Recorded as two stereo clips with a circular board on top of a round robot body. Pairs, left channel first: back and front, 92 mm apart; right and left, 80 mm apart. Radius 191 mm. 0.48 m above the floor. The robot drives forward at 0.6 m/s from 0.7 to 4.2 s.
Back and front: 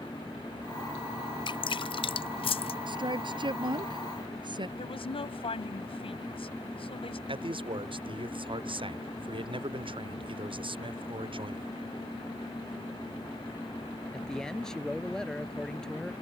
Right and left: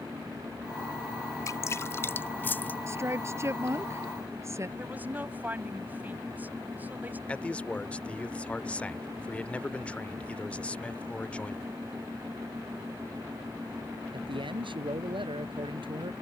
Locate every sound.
1.5 s dripping: 140° right; by 2.8 s 160° right
2.9 s a woman speaking: 35° left
4.8 s a woman speaking: 160° left
7.3 s a man speaking: 15° right
14.1 s a man speaking: 95° left